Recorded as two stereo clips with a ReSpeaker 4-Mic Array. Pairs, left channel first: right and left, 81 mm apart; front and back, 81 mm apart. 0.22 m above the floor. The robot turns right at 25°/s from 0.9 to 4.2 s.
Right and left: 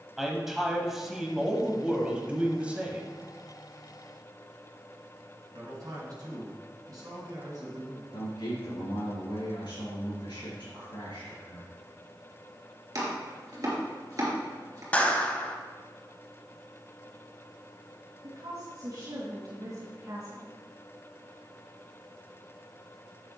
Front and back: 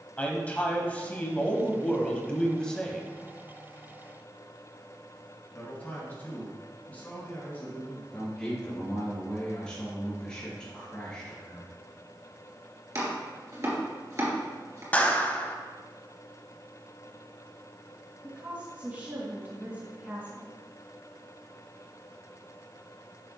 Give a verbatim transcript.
I am tired of seeing all the world doing the same. Several times, too. We saw the eyes of the... About an eighth of a mile away, I saw them move the ship to crash her. It costs a shilling to visit the castle.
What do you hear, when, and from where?
0.2 s a man speaking: 15° left, 1.1 m; by 3.0 s 65° left, 1.1 m
5.5 s a man speaking: 65° left, 2.5 m
8.1 s a man speaking: 80° right, 3 m
12.9 s chopping: 135° left, 3 m
14.9 s a clap: 40° right, 0.8 m
18.2 s a woman speaking: 115° left, 2 m